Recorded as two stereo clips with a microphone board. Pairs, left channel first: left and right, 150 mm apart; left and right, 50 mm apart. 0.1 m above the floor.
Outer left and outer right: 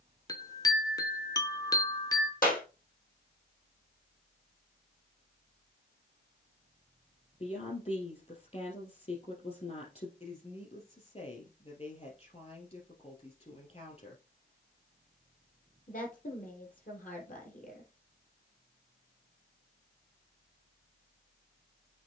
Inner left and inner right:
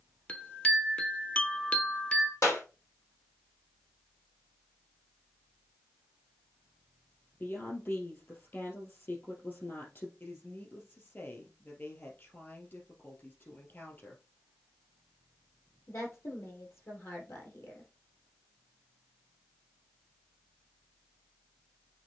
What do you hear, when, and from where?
0.3 s a chime: 25° left (ahead or behind), 0.6 m
2.4 s a clap: 65° left (ahead or behind), 2.5 m
7.4 s a woman speaking: 45° left (ahead or behind), 3.5 m
10.2 s a woman speaking: 40° left (ahead or behind), 3.5 m
15.9 s a woman speaking: 60° left (ahead or behind), 2.5 m